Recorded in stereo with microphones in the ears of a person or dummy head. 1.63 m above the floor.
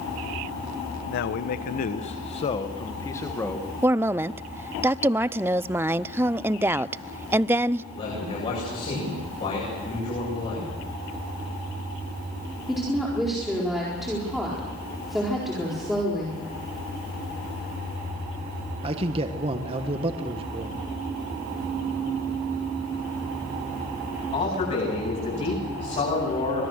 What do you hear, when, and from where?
1.1 s a man speaking: 55° left (ahead or behind), 1.2 m; by 3.7 s 5° left (ahead or behind), 1.8 m
3.8 s a woman speaking: 10° right (ahead or behind), 0.5 m
7.9 s a man speaking: 25° left (ahead or behind), 8 m
12.7 s a woman speaking: centre (ahead or behind), 4.5 m
18.8 s a man speaking: 35° right (ahead or behind), 1.5 m
24.3 s a man speaking: 30° left (ahead or behind), 9 m